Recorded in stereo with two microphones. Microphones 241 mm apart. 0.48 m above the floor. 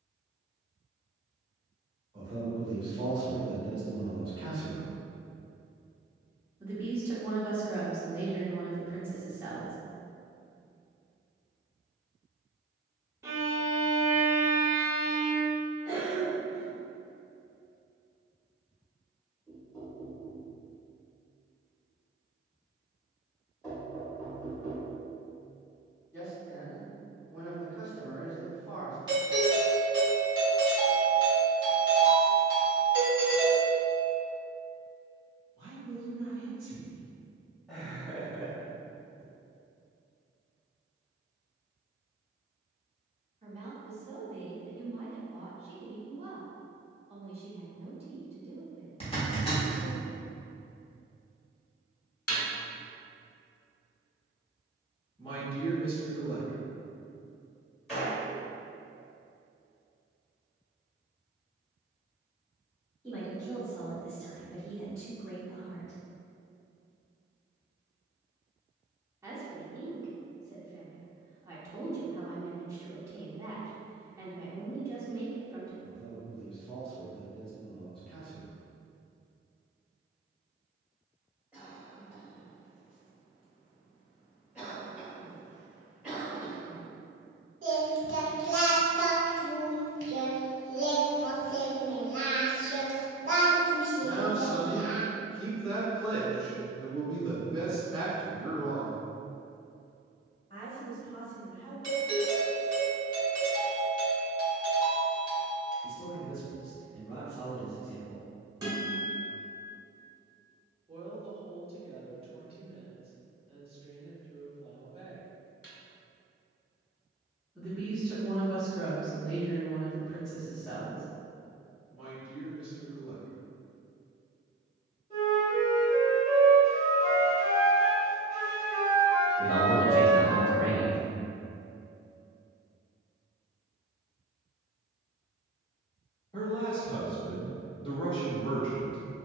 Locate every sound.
2.1 s a man speaking: 20° right (ahead or behind), 1.5 m
6.6 s a woman speaking: 10° right (ahead or behind), 0.8 m
13.2 s a violin: 10° right (ahead or behind), 0.6 m
15.8 s a cough: 10° right (ahead or behind), 1.5 m
19.5 s knocking: 5° left (ahead or behind), 1.4 m
26.1 s a man speaking: 10° left (ahead or behind), 1.3 m
29.1 s a doorbell: 20° right (ahead or behind), 1.2 m
35.6 s a woman speaking: 20° left (ahead or behind), 1.1 m
37.7 s laughter: centre (ahead or behind), 0.9 m
43.4 s a woman speaking: 25° right (ahead or behind), 0.8 m
49.0 s a zipper: 25° left (ahead or behind), 0.8 m
52.3 s a snare drum: 75° left (ahead or behind), 0.9 m
55.2 s a man speaking: 20° left (ahead or behind), 1.2 m
57.9 s a gunshot: centre (ahead or behind), 1.9 m
63.0 s a woman speaking: centre (ahead or behind), 1.6 m
69.2 s a woman speaking: 15° right (ahead or behind), 0.7 m
75.8 s a man speaking: 5° left (ahead or behind), 1.0 m
81.5 s a cough: 5° right (ahead or behind), 1.9 m
87.6 s singing: 55° right (ahead or behind), 0.8 m
94.0 s a man speaking: 20° right (ahead or behind), 0.9 m
100.5 s a woman speaking: 20° left (ahead or behind), 1.1 m
101.8 s a doorbell: 20° right (ahead or behind), 1.2 m
105.8 s a man speaking: 25° left (ahead or behind), 1.1 m
108.6 s a guitar: 15° right (ahead or behind), 1.3 m
110.9 s a woman speaking: 25° right (ahead or behind), 0.8 m
115.6 s a snare drum: 65° left (ahead or behind), 0.8 m
117.5 s a woman speaking: centre (ahead or behind), 0.9 m
121.9 s a man speaking: 5° right (ahead or behind), 1.4 m
125.1 s a flute: 25° left (ahead or behind), 1.8 m
129.4 s a man speaking: 10° right (ahead or behind), 1.3 m
136.3 s a man speaking: 20° left (ahead or behind), 0.9 m